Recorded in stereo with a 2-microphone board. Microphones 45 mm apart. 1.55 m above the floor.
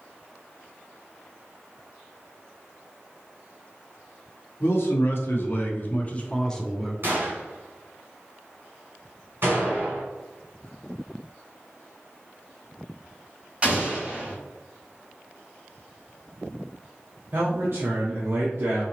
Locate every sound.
4.6 s a man speaking: 65° left (ahead or behind), 1.3 m; by 6.9 s 5° right (ahead or behind), 0.6 m
7.0 s a gunshot: 50° right (ahead or behind), 2.0 m
13.6 s an explosion: 25° right (ahead or behind), 1.5 m
17.3 s a man speaking: 55° right (ahead or behind), 0.9 m